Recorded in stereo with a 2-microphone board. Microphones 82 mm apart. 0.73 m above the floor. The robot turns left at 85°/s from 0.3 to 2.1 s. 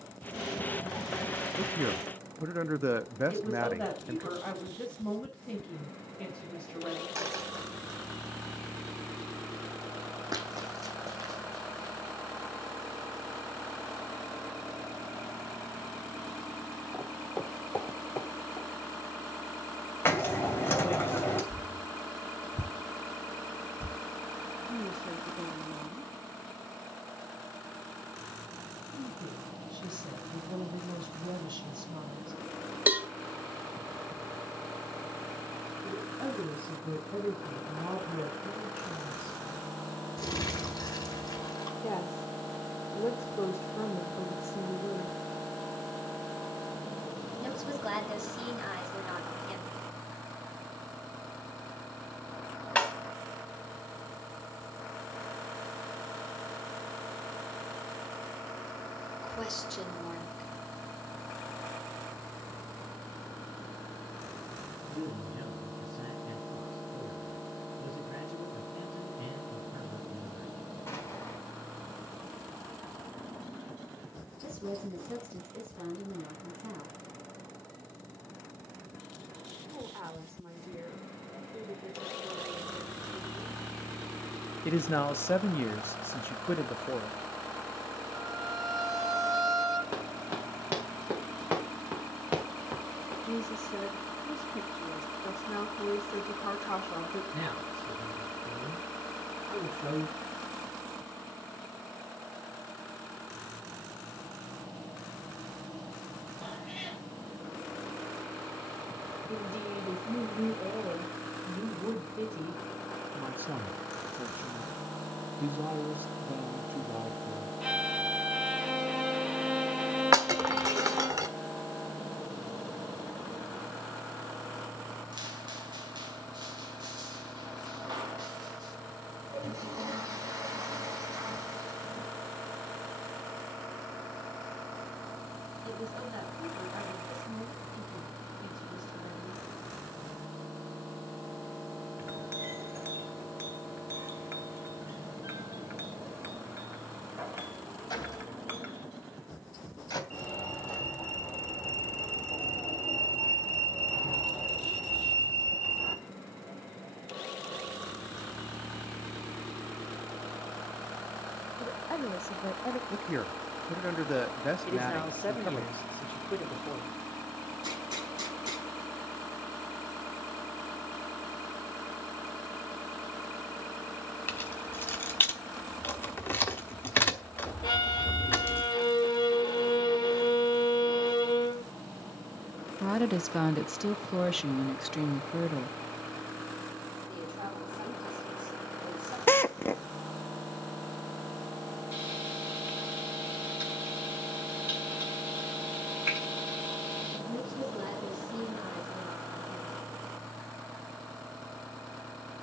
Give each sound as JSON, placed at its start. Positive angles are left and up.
{"t": 1.6, "sound": "a man speaking", "azimuth_deg": -85, "distance_m": 0.5}
{"t": 3.3, "sound": "a woman speaking", "side_deg": 10, "distance_m": 3.5}
{"t": 7.2, "sound": "a dropped coin", "side_deg": -40, "distance_m": 2.0}
{"t": 10.3, "sound": "running footsteps", "side_deg": -55, "distance_m": 2.0}
{"t": 16.9, "sound": "footsteps", "side_deg": -20, "distance_m": 1.3}
{"t": 20.1, "sound": "a hiss", "side_deg": 30, "distance_m": 2.5}
{"t": 21.5, "sound": "a whoosh", "side_deg": 30, "distance_m": 1.0}
{"t": 24.6, "sound": "a woman speaking", "side_deg": -5, "distance_m": 0.8}
{"t": 28.9, "sound": "a woman speaking", "side_deg": -80, "distance_m": 3.0}
{"t": 32.9, "sound": "a cowbell", "side_deg": -20, "distance_m": 0.9}
{"t": 35.8, "sound": "a woman speaking", "side_deg": -25, "distance_m": 6.0}
{"t": 40.2, "sound": "crumpling", "side_deg": 55, "distance_m": 4.5}
{"t": 41.8, "sound": "a woman speaking", "side_deg": 35, "distance_m": 1.8}
{"t": 47.4, "sound": "a woman speaking", "side_deg": -10, "distance_m": 5.5}
{"t": 52.8, "sound": "breaking glass", "side_deg": 15, "distance_m": 2.5}
{"t": 59.2, "sound": "a woman speaking", "side_deg": 5, "distance_m": 3.0}
{"t": 64.9, "sound": "a man speaking", "side_deg": -40, "distance_m": 6.0}
{"t": 70.9, "sound": "an explosion", "side_deg": 35, "distance_m": 3.0}
{"t": 74.4, "sound": "a woman speaking", "side_deg": -30, "distance_m": 7.0}
{"t": 79.7, "sound": "a woman speaking", "side_deg": -35, "distance_m": 1.9}
{"t": 84.7, "sound": "a man speaking", "side_deg": 30, "distance_m": 0.8}
{"t": 88.1, "sound": "a violin", "side_deg": -5, "distance_m": 4.5}
{"t": 89.9, "sound": "running footsteps", "side_deg": -35, "distance_m": 7.5}
{"t": 93.2, "sound": "a woman speaking", "side_deg": 0, "distance_m": 1.4}
{"t": 95.2, "sound": "a woman speaking", "side_deg": 40, "distance_m": 1.7}
{"t": 97.3, "sound": "a man speaking", "side_deg": -35, "distance_m": 6.5}
{"t": 106.4, "sound": "a cat meowing", "side_deg": 5, "distance_m": 2.0}
{"t": 109.3, "sound": "a woman speaking", "side_deg": -25, "distance_m": 3.0}
{"t": 113.2, "sound": "a man speaking", "side_deg": -25, "distance_m": 0.9}
{"t": 117.6, "sound": "a violin", "side_deg": -10, "distance_m": 1.4}
{"t": 120.1, "sound": "breaking glass", "side_deg": -45, "distance_m": 1.4}
{"t": 125.1, "sound": "footsteps", "side_deg": -70, "distance_m": 2.5}
{"t": 129.3, "sound": "a toilet flushing", "side_deg": -45, "distance_m": 3.0}
{"t": 135.6, "sound": "a woman speaking", "side_deg": -55, "distance_m": 6.0}
{"t": 142.0, "sound": "a clink", "side_deg": -35, "distance_m": 2.5}
{"t": 147.9, "sound": "a door slam", "side_deg": 60, "distance_m": 2.5}
{"t": 150.1, "sound": "a fire alarm", "side_deg": 25, "distance_m": 4.5}
{"t": 161.6, "sound": "a woman speaking", "side_deg": 35, "distance_m": 0.5}
{"t": 162.9, "sound": "a man speaking", "side_deg": 5, "distance_m": 0.7}
{"t": 164.7, "sound": "a man speaking", "side_deg": 20, "distance_m": 1.4}
{"t": 167.6, "sound": "a gunshot", "side_deg": -60, "distance_m": 6.5}
{"t": 174.3, "sound": "keys jangling", "side_deg": 30, "distance_m": 1.2}
{"t": 177.6, "sound": "a violin", "side_deg": 65, "distance_m": 0.7}
{"t": 182.8, "sound": "a woman speaking", "side_deg": -5, "distance_m": 0.6}
{"t": 187.1, "sound": "a woman speaking", "side_deg": -75, "distance_m": 5.0}
{"t": 189.3, "sound": "a drill", "side_deg": 30, "distance_m": 0.5}
{"t": 191.9, "sound": "frying", "side_deg": -25, "distance_m": 7.0}
{"t": 197.3, "sound": "a woman speaking", "side_deg": -65, "distance_m": 6.0}